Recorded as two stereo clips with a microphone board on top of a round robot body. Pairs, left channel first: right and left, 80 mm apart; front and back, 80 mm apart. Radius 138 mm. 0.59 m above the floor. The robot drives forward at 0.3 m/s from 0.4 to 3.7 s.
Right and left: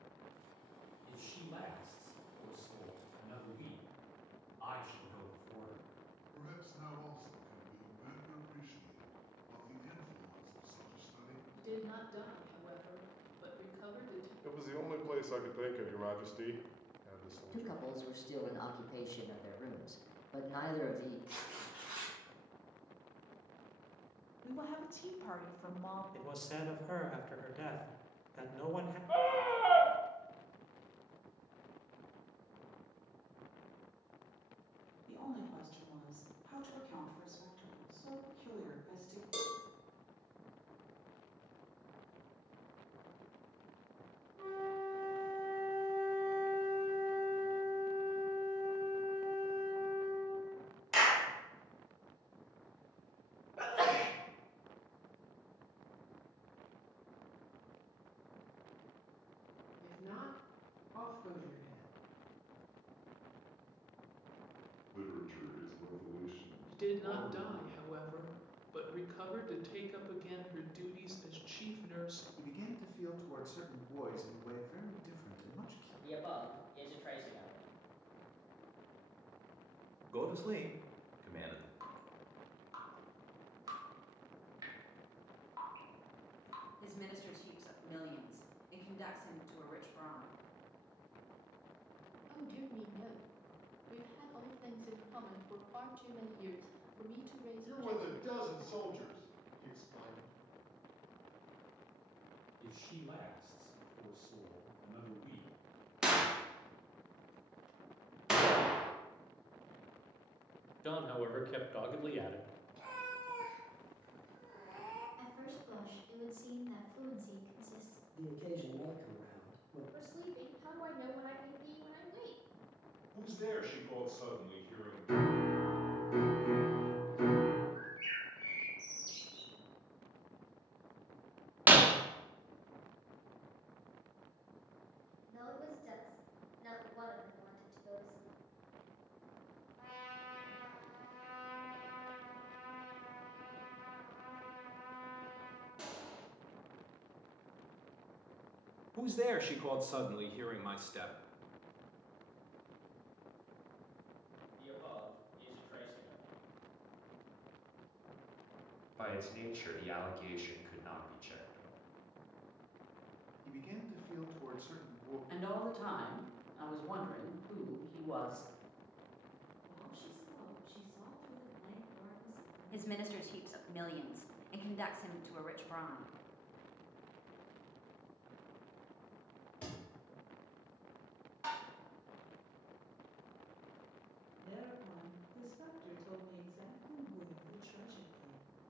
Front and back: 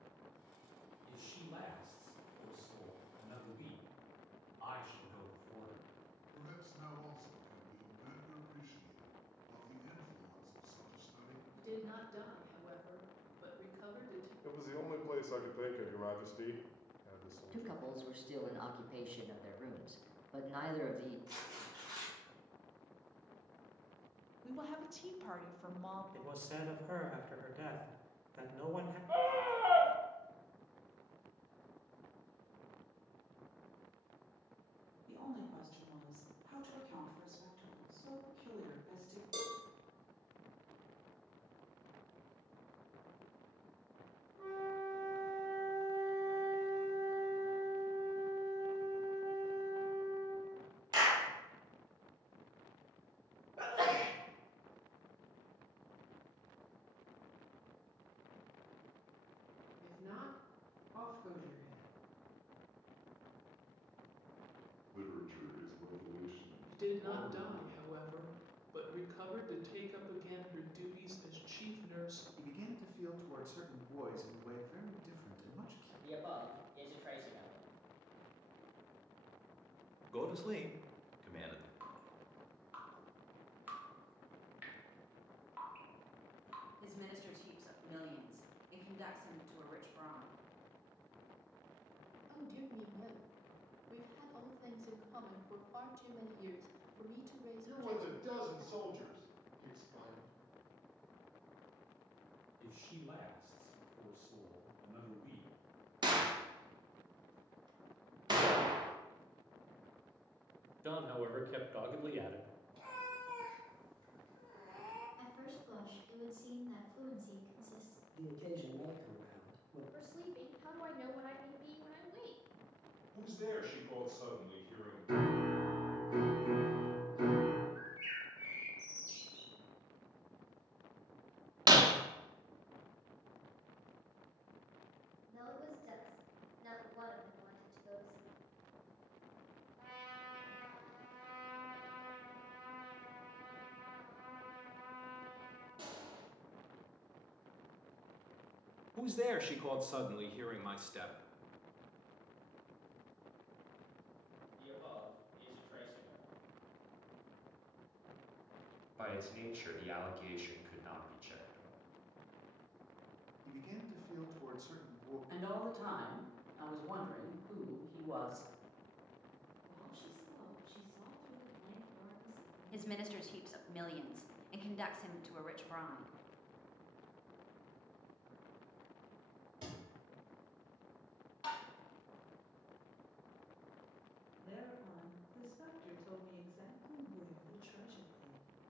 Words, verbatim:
If she lasts, quoth Skoll, another week, I shall go before her. Perhaps thou also can build better appreciate of the influence of such a study. He did not die, however, but recovered it. It was the only place I could think of, Your Majesty. The two couples were still in occupation of their rooms, but neither of the... We will have a tea party for Mom. It was said of her after her death that no one had... The only question was how to account for a spectacle so peculiar as to... Not, off goes your head. Literature is revolution. Did not die, however, but recovered to take up again her duties as chief nurse. He began to feel toward certain boys in a way very different and much... The above is a tracing of it. Go to sleep, commanded the... His ministers heaps up millions and conducts him to a rich bride. Oh, dear me, no. We've had old things in common for far too many years for me to raise... You're with a dozen soldiers, he exclaimed. If she lasts, quoth Skoll, another week... John, however, kept doggedly at it. At first blush, it would seem that fluency consists... The occasion may come round. When... For sleeping, how do I know what I may be when I wake? Who's there? She called suddenly, hearing... No, it was dusk. Not one of them wanted to go to sleep. Who's there? She called suddenly, hearing my step. The above is a tracing of it. By its nature, the allegation could not be charitable. He began to feel toward certain boys... And all the time, I was wondering who he was. While she spoke, she saw through the blank darkness of the... His ministers heaps up millions and conducts him to a rich bride. Thereupon, the spectre told me exactly where the treasure lay.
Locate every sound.
1.1 s a man speaking: 145° right, 2 m; by 5.8 s 155° right, 2.5 m
6.3 s a man speaking: 155° left, 1.6 m
11.5 s a woman speaking: 140° left, 1.4 m
14.4 s a man speaking: 10° left, 0.6 m
17.5 s a man speaking: 115° right, 0.8 m
21.3 s tearing paper: 160° left, 1.7 m
24.4 s a woman speaking: 95° right, 0.7 m
26.1 s a man speaking: 170° right, 0.9 m
29.1 s a scream: 155° right, 0.8 m
35.1 s a woman speaking: 175° left, 2 m
39.3 s a cowbell: 165° left, 1.1 m
44.4 s a flute: 165° left, 1.8 m
50.9 s a clap: 175° left, 1.4 m
53.6 s a sneeze: 170° left, 1.3 m
59.8 s a woman speaking: 135° right, 1.4 m
64.9 s a man speaking: straight behind, 1.3 m
66.7 s a woman speaking: 170° left, 1.1 m
72.4 s a man speaking: 135° right, 1.4 m
76.0 s a man speaking: 155° right, 0.9 m
80.1 s a man speaking: 100° left, 0.7 m
81.8 s dripping: 115° left, 1.1 m
86.8 s a woman speaking: 140° right, 1.6 m
92.3 s a woman speaking: 150° left, 1.0 m
97.7 s a man speaking: 165° right, 1.7 m
102.6 s a man speaking: 115° left, 1.2 m
106.0 s a gunshot: 170° left, 0.8 m
110.8 s a man speaking: 160° right, 0.8 m
112.7 s a cat meowing: 165° left, 1.3 m
115.2 s a woman speaking: 150° left, 1.8 m
118.1 s a man speaking: 150° left, 1.5 m
119.9 s a woman speaking: 110° left, 0.7 m
123.1 s a man speaking: 165° right, 1.9 m
125.1 s a piano: 175° right, 1.6 m
127.7 s a bird: 120° left, 0.8 m
131.7 s breaking glass: 155° left, 0.6 m
135.3 s a woman speaking: straight behind, 1.0 m
139.8 s a trumpet: 170° right, 1.7 m
145.8 s a gunshot: 170° left, 0.6 m
149.0 s a man speaking: 125° left, 0.6 m
154.6 s a man speaking: 160° right, 2 m
159.0 s a man speaking: 140° right, 1.1 m
163.4 s a man speaking: 150° left, 1.0 m
165.3 s a man speaking: 165° right, 1.2 m
169.7 s a woman speaking: 160° left, 1.7 m
172.7 s a woman speaking: 65° right, 0.7 m
179.6 s a thud: 165° right, 0.9 m
181.4 s tapping: 25° left, 0.6 m
184.4 s a woman speaking: 120° left, 1.7 m